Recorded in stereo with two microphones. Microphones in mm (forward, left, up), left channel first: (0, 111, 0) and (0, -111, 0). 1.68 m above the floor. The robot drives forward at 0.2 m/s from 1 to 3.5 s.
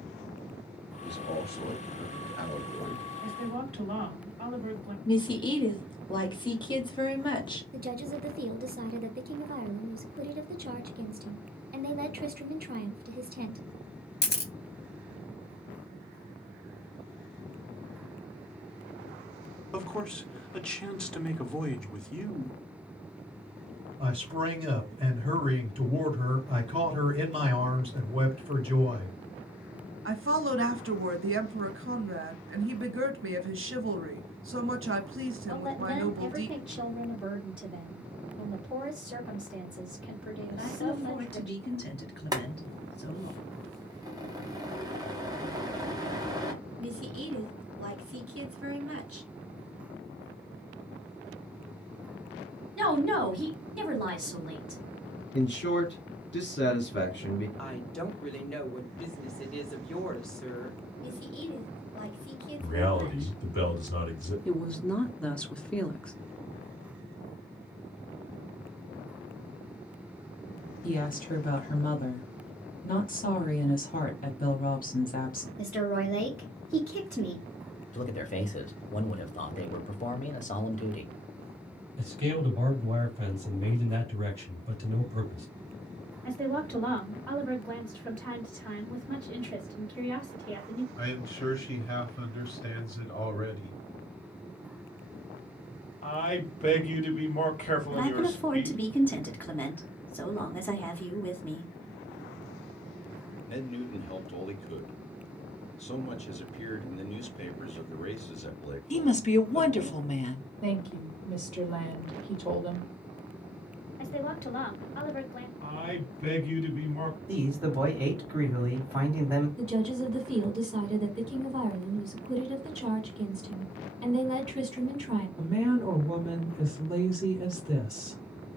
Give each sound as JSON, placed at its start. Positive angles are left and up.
{"t": 1.0, "sound": "a man speaking", "side_deg": 50, "distance_m": 0.8}
{"t": 3.2, "sound": "a woman speaking", "side_deg": -25, "distance_m": 1.7}
{"t": 5.0, "sound": "a woman speaking", "side_deg": 20, "distance_m": 1.0}
{"t": 7.7, "sound": "a woman speaking", "side_deg": -40, "distance_m": 0.5}
{"t": 14.2, "sound": "a camera shutter", "side_deg": 45, "distance_m": 0.7}
{"t": 19.7, "sound": "a man speaking", "side_deg": 5, "distance_m": 0.5}
{"t": 24.0, "sound": "a man speaking", "side_deg": -25, "distance_m": 1.6}
{"t": 30.1, "sound": "a woman speaking", "side_deg": -60, "distance_m": 0.6}
{"t": 35.5, "sound": "a woman speaking", "side_deg": -5, "distance_m": 1.3}
{"t": 40.5, "sound": "a woman speaking", "side_deg": 45, "distance_m": 0.8}
{"t": 42.3, "sound": "boiling", "side_deg": -15, "distance_m": 0.6}
{"t": 46.8, "sound": "a woman speaking", "side_deg": -75, "distance_m": 1.0}
{"t": 52.8, "sound": "a woman speaking", "side_deg": -5, "distance_m": 1.6}
{"t": 55.3, "sound": "a man speaking", "side_deg": 50, "distance_m": 0.8}
{"t": 57.6, "sound": "a woman speaking", "side_deg": 0, "distance_m": 0.9}
{"t": 61.0, "sound": "a woman speaking", "side_deg": -20, "distance_m": 1.7}
{"t": 62.6, "sound": "a man speaking", "side_deg": -20, "distance_m": 1.7}
{"t": 64.5, "sound": "a woman speaking", "side_deg": 5, "distance_m": 0.5}
{"t": 70.8, "sound": "a woman speaking", "side_deg": 35, "distance_m": 0.8}
{"t": 75.6, "sound": "a woman speaking", "side_deg": -10, "distance_m": 1.3}
{"t": 77.9, "sound": "a man speaking", "side_deg": 35, "distance_m": 0.7}
{"t": 82.0, "sound": "a man speaking", "side_deg": -25, "distance_m": 1.7}
{"t": 86.2, "sound": "a woman speaking", "side_deg": 0, "distance_m": 1.1}
{"t": 91.0, "sound": "a man speaking", "side_deg": 15, "distance_m": 1.4}
{"t": 96.0, "sound": "a man speaking", "side_deg": 35, "distance_m": 0.9}
{"t": 97.9, "sound": "a woman speaking", "side_deg": 10, "distance_m": 0.7}
{"t": 103.5, "sound": "a man speaking", "side_deg": 30, "distance_m": 0.7}
{"t": 108.9, "sound": "a woman speaking", "side_deg": 30, "distance_m": 0.5}
{"t": 110.6, "sound": "a woman speaking", "side_deg": -5, "distance_m": 1.4}
{"t": 114.0, "sound": "a woman speaking", "side_deg": 30, "distance_m": 0.6}
{"t": 115.6, "sound": "a man speaking", "side_deg": -25, "distance_m": 1.9}
{"t": 117.3, "sound": "a man speaking", "side_deg": -10, "distance_m": 1.5}
{"t": 119.6, "sound": "a woman speaking", "side_deg": -25, "distance_m": 1.9}
{"t": 125.4, "sound": "a woman speaking", "side_deg": -15, "distance_m": 1.4}